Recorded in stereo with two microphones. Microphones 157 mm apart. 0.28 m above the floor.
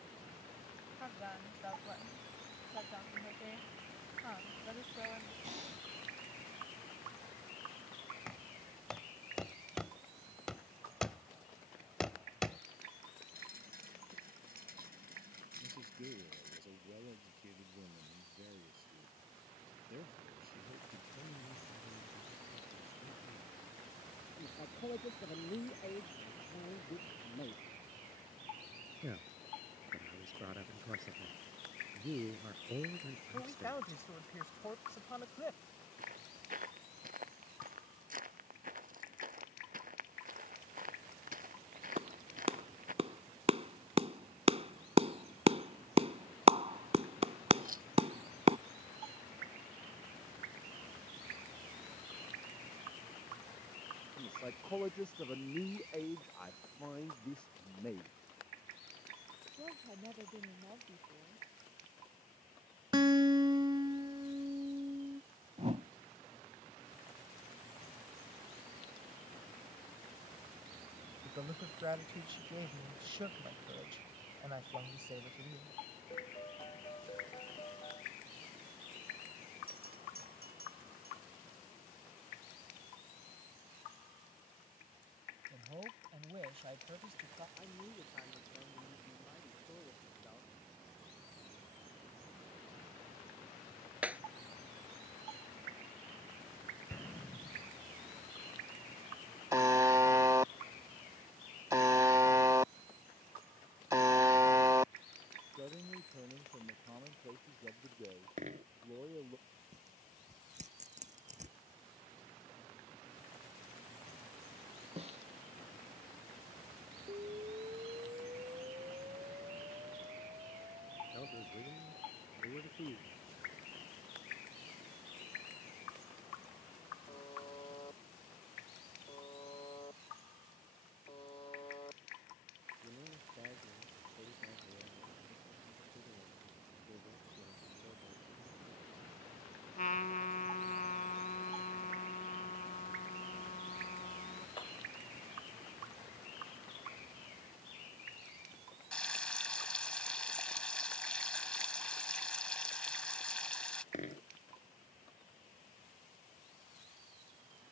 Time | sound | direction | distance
1.0 | a woman speaking | 5° right (ahead or behind) | ?
5.4 | breathing | 45° right (ahead or behind) | ?
8.3 | knocking | 5° left (ahead or behind) | ?
13.3 | dripping | 75° right (ahead or behind) | ?
15.6 | a man speaking | 75° right (ahead or behind) | ?
21.1 | a man speaking | 45° left (ahead or behind) | ?
24.4 | a man speaking | 40° left (ahead or behind) | ?
29.0 | a man speaking | 20° right (ahead or behind) | ?
33.3 | a man speaking | 15° left (ahead or behind) | ?
36.0 | footsteps | 60° right (ahead or behind) | ?
42.0 | a clap | 40° right (ahead or behind) | ?
47.6 | keys jangling | 65° right (ahead or behind) | ?
54.2 | a man speaking | 5° left (ahead or behind) | ?
59.6 | a woman speaking | 25° right (ahead or behind) | ?
62.9 | a guitar | 30° right (ahead or behind) | ?
65.6 | a whoosh | 45° right (ahead or behind) | ?
71.2 | a man speaking | 30° right (ahead or behind) | ?
76.1 | a piano | 35° left (ahead or behind) | ?
79.7 | a bell | 85° right | ?
85.5 | a man speaking | 40° right (ahead or behind) | ?
87.6 | a man speaking | centre (ahead or behind) | ?
94.0 | breaking glass | 10° right (ahead or behind) | ?
96.9 | an explosion | 15° left (ahead or behind) | ?
99.5 | a buzzer | 20° right (ahead or behind) | ?
105.5 | a man speaking | 20° right (ahead or behind) | ?
108.4 | a dropped coin | 55° right (ahead or behind) | ?
109.7 | tearing paper | 50° right (ahead or behind) | ?
115.0 | a snare drum | 45° right (ahead or behind) | ?
117.1 | an explosion | 50° right (ahead or behind) | ?
121.1 | a man speaking | 40° left (ahead or behind) | ?
127.1 | a buzzer | 35° left (ahead or behind) | ?
132.8 | a man speaking | 30° right (ahead or behind) | ?
139.8 | a trumpet | 60° left (ahead or behind) | ?
144.6 | breaking glass | 30° left (ahead or behind) | ?
148.9 | frying | 5° left (ahead or behind) | ?
153.9 | a dropped coin | 50° left (ahead or behind) | ?